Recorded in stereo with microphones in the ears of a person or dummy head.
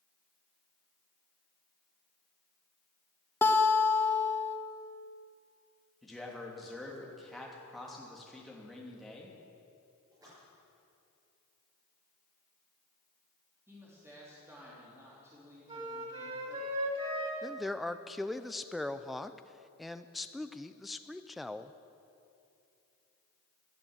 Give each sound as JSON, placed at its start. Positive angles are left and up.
{"t": 3.4, "sound": "a guitar", "side_deg": 15, "distance_m": 1.0}
{"t": 6.0, "sound": "a man speaking", "side_deg": 0, "distance_m": 2.5}
{"t": 10.1, "sound": "a splash", "side_deg": -20, "distance_m": 7.5}
{"t": 13.7, "sound": "a woman speaking", "side_deg": -10, "distance_m": 3.0}
{"t": 15.7, "sound": "a flute", "side_deg": -35, "distance_m": 2.5}
{"t": 17.4, "sound": "a man speaking", "side_deg": 0, "distance_m": 0.5}